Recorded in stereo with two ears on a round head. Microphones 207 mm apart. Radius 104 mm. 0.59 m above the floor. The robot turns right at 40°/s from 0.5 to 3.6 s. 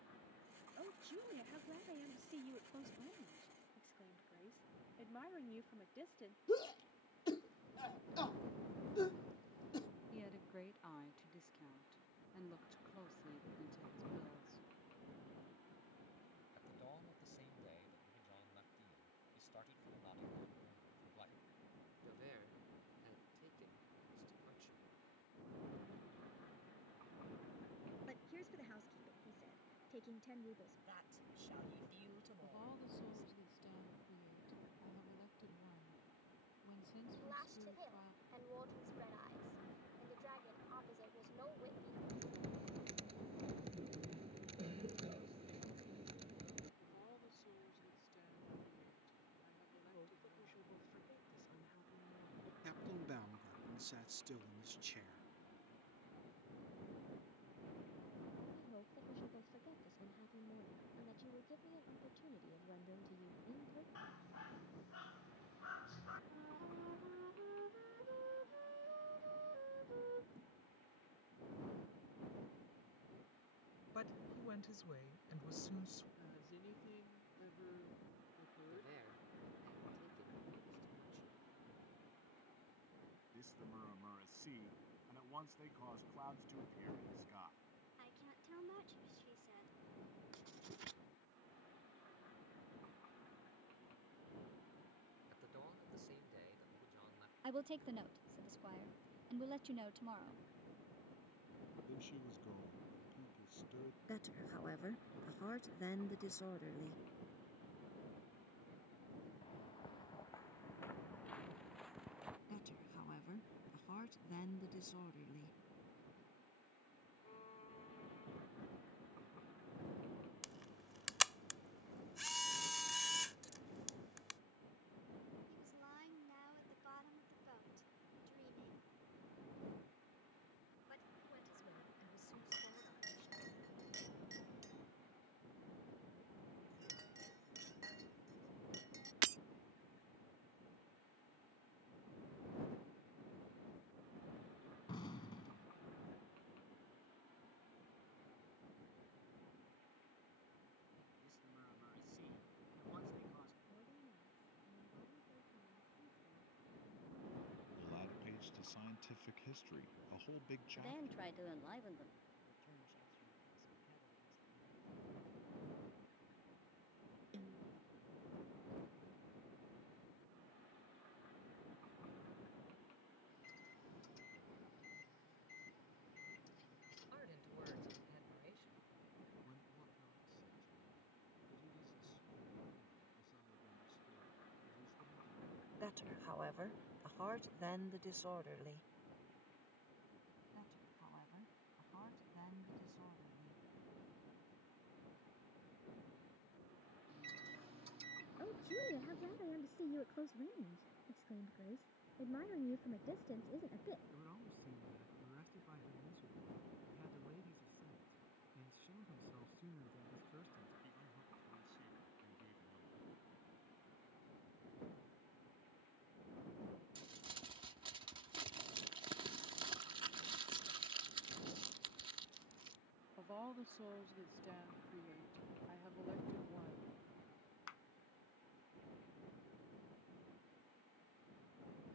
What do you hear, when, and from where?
0.8 s a woman speaking: 105° right; by 6.4 s 10° left
6.5 s a shout: 20° left (ahead or behind)
10.1 s a woman speaking: 5° left (ahead or behind)
16.5 s a man speaking: 30° left (ahead or behind)
22.0 s a man speaking: 60° right (ahead or behind)
28.1 s a woman speaking: centre (ahead or behind)
30.9 s a woman speaking: 35° right (ahead or behind)
32.4 s a woman speaking: 70° left (ahead or behind)
37.1 s a woman speaking: 15° right (ahead or behind)
42.1 s typing on a keyboard: 25° right (ahead or behind)
46.8 s a woman speaking: 45° left (ahead or behind)
49.7 s a woman speaking: 55° left (ahead or behind)
52.6 s a man speaking: 45° right (ahead or behind)
58.5 s a woman speaking: 35° left (ahead or behind)
64.0 s a dog barking: 65° left (ahead or behind)
66.3 s a flute: 55° right (ahead or behind)
70.3 s a thud: 35° right (ahead or behind)
73.9 s a woman speaking: 65° left (ahead or behind)
76.2 s a woman speaking: 55° left (ahead or behind)
78.7 s a man speaking: 50° right (ahead or behind)
83.3 s a man speaking: 10° right (ahead or behind)
88.0 s a woman speaking: 55° right (ahead or behind)
90.3 s writing: 50° right (ahead or behind)
95.3 s a man speaking: 65° right (ahead or behind)
97.4 s a woman speaking: 25° right (ahead or behind)
101.8 s a man speaking: 75° left (ahead or behind)
104.1 s a woman speaking: 10° left (ahead or behind)
109.4 s footsteps: 25° left (ahead or behind); by 112.4 s 5° right (ahead or behind)
112.5 s a woman speaking: 40° left (ahead or behind)
117.2 s a violin: 30° left (ahead or behind)
120.4 s a camera shutter: centre (ahead or behind)
125.5 s a woman speaking: 70° right (ahead or behind)
130.9 s a woman speaking: 65° left (ahead or behind)
132.5 s a clink: 15° right (ahead or behind)
139.2 s breaking glass: 65° right (ahead or behind)
144.9 s an explosion: 20° left (ahead or behind)
151.2 s a man speaking: 75° right (ahead or behind)
153.7 s a woman speaking: 10° left (ahead or behind)
157.8 s a man speaking: 80° left
160.8 s a woman speaking: 5° left (ahead or behind)
162.4 s a man speaking: 45° left (ahead or behind)
167.3 s a snare drum: 30° right (ahead or behind)
173.3 s a microwave: 60° left (ahead or behind)
177.1 s a man speaking: 50° right (ahead or behind)
179.4 s a man speaking: 20° left (ahead or behind)
185.8 s a woman speaking: 10° right (ahead or behind)
190.5 s a woman speaking: 80° right
197.1 s a microwave: 25° right (ahead or behind)
198.4 s a woman speaking: 15° left (ahead or behind)
204.1 s a man speaking: 10° right (ahead or behind)
210.8 s a man speaking: 60° right (ahead or behind)
216.9 s crumpling: 20° right (ahead or behind)
223.2 s a woman speaking: 10° right (ahead or behind)
227.7 s a clap: 65° left (ahead or behind)